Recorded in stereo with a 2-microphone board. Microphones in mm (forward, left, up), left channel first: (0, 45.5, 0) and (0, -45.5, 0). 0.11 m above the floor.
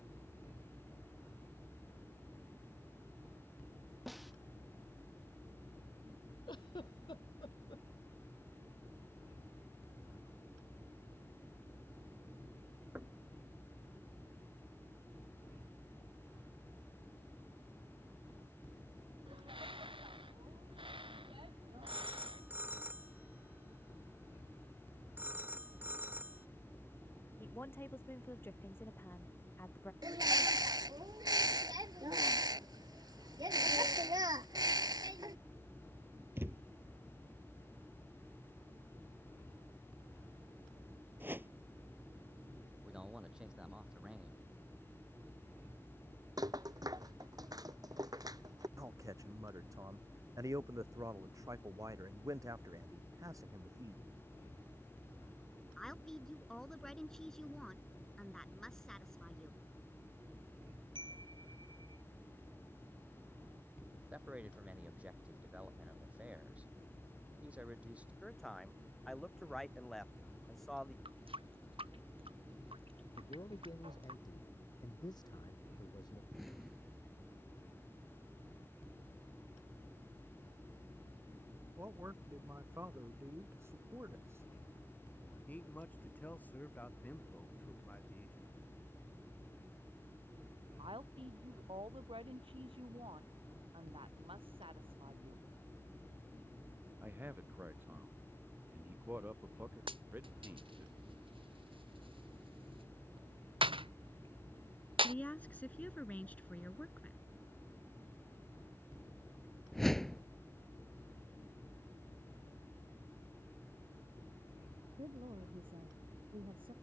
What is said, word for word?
Heat one tablespoonful of drippings in a pan. Add the bread. We don't want to chase them off the range. I'll catch him, muttered Tom, and he opened the throttle a trifle wider and went after Andy, passing him the feed. I'll feed you all the bread and cheese you want, and that must satisfy you. Separated from any objective development of affairs, these are reduced. For a time, I looked to right and left and saw the... The world again was empty, and this time there was no... What work did my father do to support us? Ain't much to tell, sir, about them folks with my vision. I'll feed you all the bread and cheese you want, and that must satisfy you. I have it, cried Tom, and he caught up a bucket of red paint. He asks if you have arranged for your workmen. Good Lord, he said, we have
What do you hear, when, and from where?
4.1 s a snare drum: centre (ahead or behind)
6.5 s a giggle: 60° left (ahead or behind)
12.9 s knocking: 20° right (ahead or behind)
19.3 s a bird: 70° right (ahead or behind)
21.9 s a phone ringing: 20° right (ahead or behind)
27.4 s a woman speaking: 25° left (ahead or behind)
30.0 s a bird: 50° right (ahead or behind)
36.4 s a thud: 25° right (ahead or behind)
41.2 s a whoosh: 25° right (ahead or behind)
42.8 s a man speaking: 10° right (ahead or behind)
46.4 s a rattle: 45° right (ahead or behind)
48.8 s a man speaking: 40° right (ahead or behind)
55.8 s a woman speaking: 5° left (ahead or behind)
61.0 s a chime: 60° right (ahead or behind)
64.1 s a man speaking: 15° right (ahead or behind)
68.2 s a man speaking: 5° left (ahead or behind)
71.0 s a running tap: 85° right
73.2 s a man speaking: 50° left (ahead or behind)
76.3 s an explosion: centre (ahead or behind)
81.8 s a man speaking: 25° right (ahead or behind)
85.5 s a man speaking: 20° left (ahead or behind)
90.8 s a woman speaking: 80° right
97.0 s a man speaking: 20° right (ahead or behind)
99.9 s a dropped coin: 75° right (ahead or behind)
105.0 s a woman speaking: 15° left (ahead or behind)
109.7 s a whoosh: 5° left (ahead or behind)
115.0 s a woman speaking: 70° right (ahead or behind)